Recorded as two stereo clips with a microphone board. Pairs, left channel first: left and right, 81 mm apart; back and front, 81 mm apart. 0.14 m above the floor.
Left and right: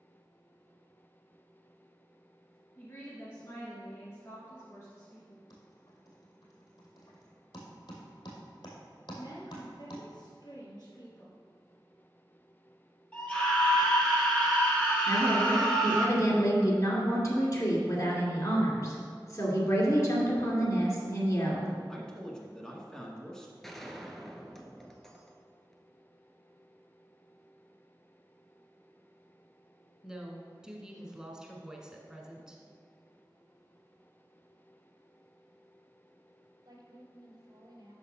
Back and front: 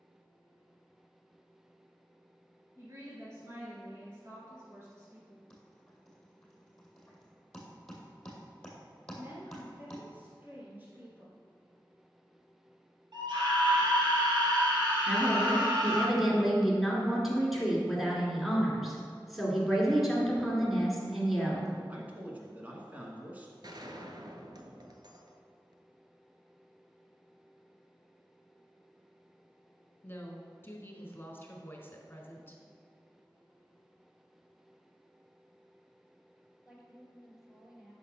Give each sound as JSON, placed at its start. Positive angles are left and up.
{"t": 2.8, "sound": "a woman speaking", "azimuth_deg": 45, "distance_m": 2.5}
{"t": 5.5, "sound": "typing on a keyboard", "azimuth_deg": 100, "distance_m": 2.5}
{"t": 9.2, "sound": "a woman speaking", "azimuth_deg": 65, "distance_m": 2.5}
{"t": 13.1, "sound": "a scream", "azimuth_deg": 15, "distance_m": 3.0}
{"t": 15.1, "sound": "a woman speaking", "azimuth_deg": 90, "distance_m": 2.0}
{"t": 21.9, "sound": "a man speaking", "azimuth_deg": 25, "distance_m": 1.3}
{"t": 23.6, "sound": "a gunshot", "azimuth_deg": 5, "distance_m": 0.8}
{"t": 30.0, "sound": "a woman speaking", "azimuth_deg": -165, "distance_m": 1.2}
{"t": 36.6, "sound": "a woman speaking", "azimuth_deg": -80, "distance_m": 2.0}